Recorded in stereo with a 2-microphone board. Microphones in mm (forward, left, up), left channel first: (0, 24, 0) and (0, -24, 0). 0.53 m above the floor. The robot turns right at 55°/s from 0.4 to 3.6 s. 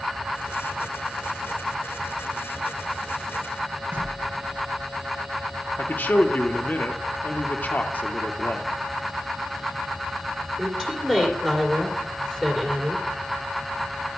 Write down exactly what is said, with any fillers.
I could show it you in a minute, only the chalk's a little blank. You're too late, Lyra, said Annie.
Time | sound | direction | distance
3.9 | knocking | 50° right (ahead or behind) | 3.5 m
5.8 | a man speaking | 40° left (ahead or behind) | 0.9 m
10.6 | a woman speaking | 10° right (ahead or behind) | 1.9 m